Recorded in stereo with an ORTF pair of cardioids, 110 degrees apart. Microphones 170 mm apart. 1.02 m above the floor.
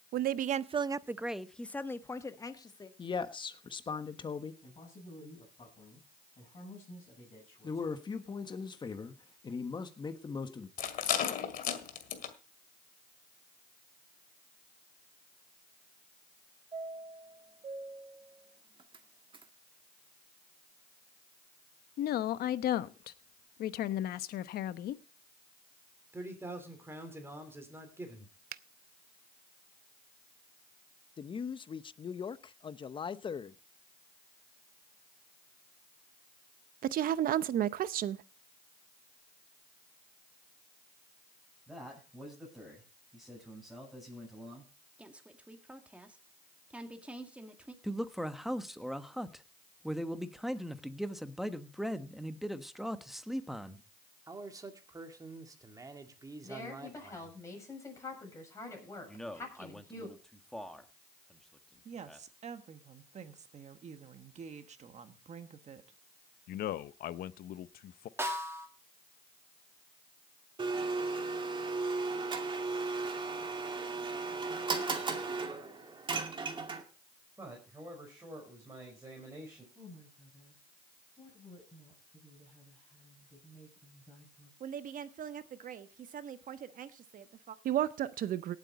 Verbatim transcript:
When they began filling up the grave, he suddenly pointed anxiously. Yes, responded Toby. Impossibility of buckling and harmlessness of a dead choice. There were a few points in his favor, and he must make the most of them. No, I don't, returned the master of Harrowby. Thirty thousand crowns in alms is not given. The news reached New York on July third. But you haven't answered my question. That was the third, he said to himself as he went along. Against which we protest, can be changed in a twinkling. To look for a house or a hut, where they will be kind enough to give us a bite of bread and a bit of straw to sleep on. How are such persons to manage bees there on my There he beheld plan? Masons and carpenters hard at work. You know, I went a little too far, finished lifting. Yes, everyone thinks they are either engaged or on brink of it. You know, I went a little too far. But, however short was my examination. Oh, my brother, what will it not do to have a hand in making thy... When they began filling up the grave, he suddenly pointed anxiously at the fall. He walked up to the group.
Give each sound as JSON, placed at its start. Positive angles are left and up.
{"t": 0.1, "sound": "a woman speaking", "azimuth_deg": -70, "distance_m": 0.6}
{"t": 3.0, "sound": "a woman speaking", "azimuth_deg": 30, "distance_m": 1.3}
{"t": 4.6, "sound": "a man speaking", "azimuth_deg": 30, "distance_m": 6.5}
{"t": 7.6, "sound": "a man speaking", "azimuth_deg": 25, "distance_m": 1.3}
{"t": 10.8, "sound": "a rattle", "azimuth_deg": 55, "distance_m": 1.8}
{"t": 16.7, "sound": "a chime", "azimuth_deg": -30, "distance_m": 1.5}
{"t": 22.0, "sound": "a woman speaking", "azimuth_deg": 65, "distance_m": 0.9}
{"t": 26.1, "sound": "a man speaking", "azimuth_deg": -15, "distance_m": 4.0}
{"t": 28.5, "sound": "a finger snap", "azimuth_deg": -60, "distance_m": 0.6}
{"t": 31.2, "sound": "a man speaking", "azimuth_deg": 30, "distance_m": 0.7}
{"t": 36.8, "sound": "a woman speaking", "azimuth_deg": -60, "distance_m": 0.8}
{"t": 41.7, "sound": "a man speaking", "azimuth_deg": 0, "distance_m": 7.5}
{"t": 45.0, "sound": "a woman speaking", "azimuth_deg": -5, "distance_m": 2.0}
{"t": 47.8, "sound": "a man speaking", "azimuth_deg": 0, "distance_m": 1.2}
{"t": 54.3, "sound": "a man speaking", "azimuth_deg": -20, "distance_m": 2.0}
{"t": 56.4, "sound": "a woman speaking", "azimuth_deg": 20, "distance_m": 7.0}
{"t": 59.1, "sound": "a man speaking", "azimuth_deg": 5, "distance_m": 1.8}
{"t": 61.9, "sound": "a woman speaking", "azimuth_deg": -45, "distance_m": 1.7}
{"t": 66.5, "sound": "a man speaking", "azimuth_deg": 65, "distance_m": 0.7}
{"t": 68.2, "sound": "a snare drum", "azimuth_deg": -15, "distance_m": 2.0}
{"t": 70.6, "sound": "a blender", "azimuth_deg": -30, "distance_m": 2.5}
{"t": 77.4, "sound": "a man speaking", "azimuth_deg": -15, "distance_m": 4.5}
{"t": 79.8, "sound": "a woman speaking", "azimuth_deg": 10, "distance_m": 6.0}
{"t": 84.6, "sound": "a woman speaking", "azimuth_deg": -50, "distance_m": 1.3}
{"t": 87.7, "sound": "a woman speaking", "azimuth_deg": -60, "distance_m": 0.7}